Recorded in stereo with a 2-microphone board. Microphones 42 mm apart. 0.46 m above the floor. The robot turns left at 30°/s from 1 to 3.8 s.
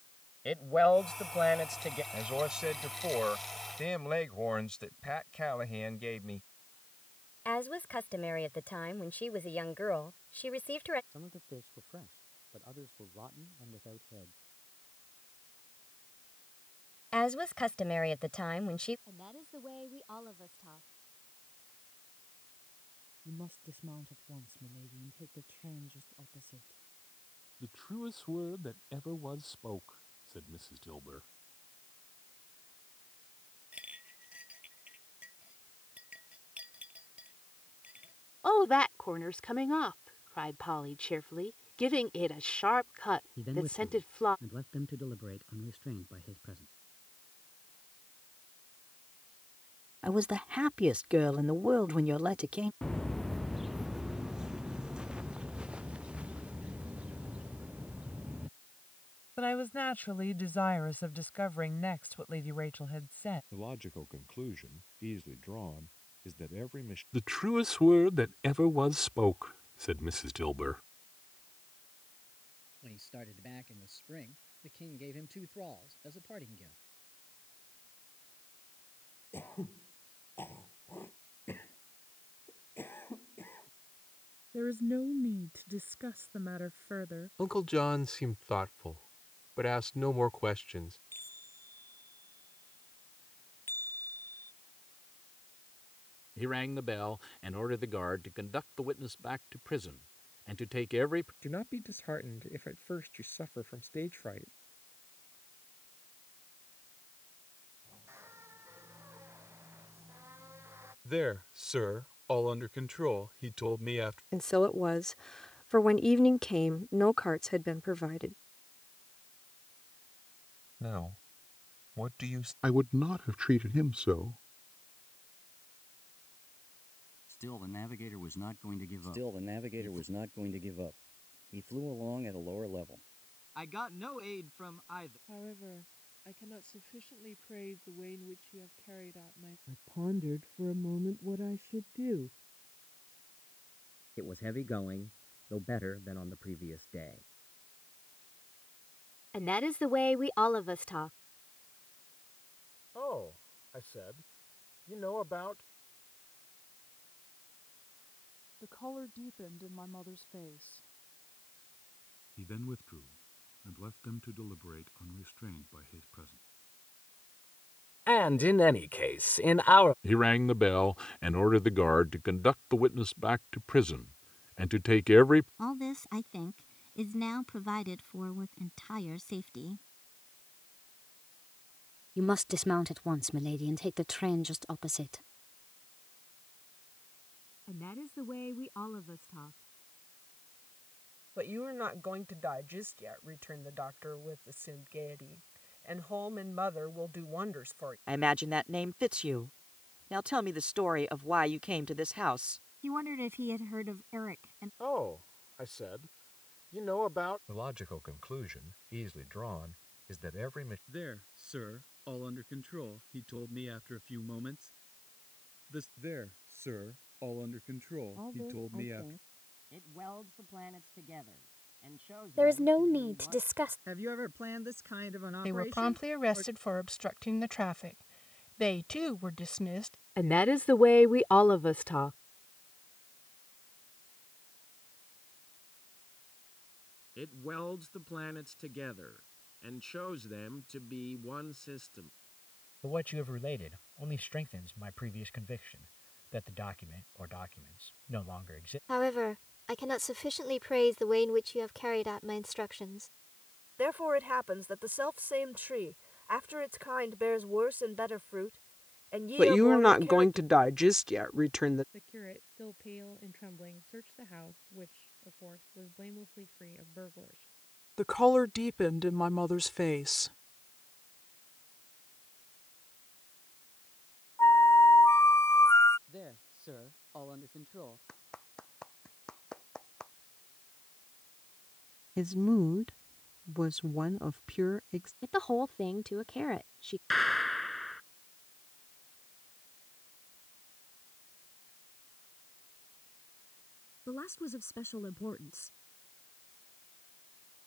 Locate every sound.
0.5 s a man speaking: 20° left; by 2.0 s 10° right
2.1 s a man speaking: 150° right; by 6.4 s 160° left
7.5 s a woman speaking: 40° left (ahead or behind)
11.1 s a man speaking: 80° right
17.1 s a woman speaking: 20° left (ahead or behind)
19.1 s a woman speaking: 15° right (ahead or behind)
23.2 s a woman speaking: 50° right (ahead or behind)
27.6 s a man speaking: 5° left (ahead or behind)
33.7 s a clink: 30° right (ahead or behind)
38.4 s a woman speaking: 30° left (ahead or behind)
43.4 s a man speaking: 5° right (ahead or behind)
50.0 s a man speaking: 25° right (ahead or behind)
52.8 s footsteps: 10° left (ahead or behind); by 58.5 s 35° right (ahead or behind)
59.4 s a woman speaking: 45° left (ahead or behind)
63.5 s a man speaking: 5° left (ahead or behind)
67.1 s a man speaking: 10° right (ahead or behind)
72.8 s a man speaking: 5° right (ahead or behind)
79.3 s throat clearing: 60° left (ahead or behind)
84.5 s a woman speaking: 55° right (ahead or behind)
87.4 s a man speaking: 20° left (ahead or behind)
91.1 s a chime: 60° left (ahead or behind)
96.4 s a man speaking: 5° left (ahead or behind)
101.4 s a man speaking: 55° left (ahead or behind)
107.8 s a squeak: 80° right
111.0 s a man speaking: 10° right (ahead or behind)
114.3 s a woman speaking: 15° left (ahead or behind)
120.8 s a man speaking: 15° right (ahead or behind)
122.6 s a man speaking: 20° right (ahead or behind)
127.3 s a man speaking: 75° left (ahead or behind)
129.0 s a man speaking: 85° right
133.6 s a man speaking: 10° right (ahead or behind)
135.3 s a woman speaking: 25° left (ahead or behind)
139.7 s a woman speaking: 80° right
144.2 s a man speaking: 45° left (ahead or behind)
149.3 s a woman speaking: 35° left (ahead or behind)
152.9 s a man speaking: 45° left (ahead or behind)
158.6 s a woman speaking: 35° left (ahead or behind)
162.4 s a man speaking: 50° left (ahead or behind)
168.1 s a man speaking: 45° left (ahead or behind)
170.0 s a man speaking: 20° left (ahead or behind)
175.6 s a woman speaking: 10° left (ahead or behind)
182.2 s a woman speaking: 10° right (ahead or behind)
187.7 s a woman speaking: 50° left (ahead or behind)
191.4 s a woman speaking: 55° right (ahead or behind)
198.1 s a man speaking: 25° right (ahead or behind)
202.8 s a woman speaking: 65° right (ahead or behind)
204.8 s a man speaking: 10° left (ahead or behind)
207.5 s a man speaking: 15° right (ahead or behind)
210.9 s a man speaking: 20° right (ahead or behind)
216.0 s a man speaking: 80° right
218.2 s a woman speaking: 55° right (ahead or behind)
219.7 s a man speaking: 35° right (ahead or behind)
222.4 s a woman speaking: 55° right (ahead or behind)
223.9 s a woman speaking: 80° right
225.4 s a woman speaking: 20° left (ahead or behind)
230.2 s a woman speaking: 40° left (ahead or behind)
237.2 s a man speaking: 15° left (ahead or behind)
242.8 s a man speaking: 40° left (ahead or behind)
248.9 s a woman speaking: 5° left (ahead or behind)
253.8 s a woman speaking: 45° right (ahead or behind)
259.4 s a woman speaking: 10° right (ahead or behind)
261.9 s a woman speaking: 25° left (ahead or behind)
268.0 s a woman speaking: 5° left (ahead or behind)
274.4 s a flute: 85° left
276.1 s a man speaking: 25° right (ahead or behind)
278.1 s a clap: 20° left (ahead or behind)
282.2 s a woman speaking: 15° right (ahead or behind)
285.2 s a woman speaking: 15° left (ahead or behind)
287.1 s a gunshot: 5° left (ahead or behind)
294.1 s a woman speaking: 80° left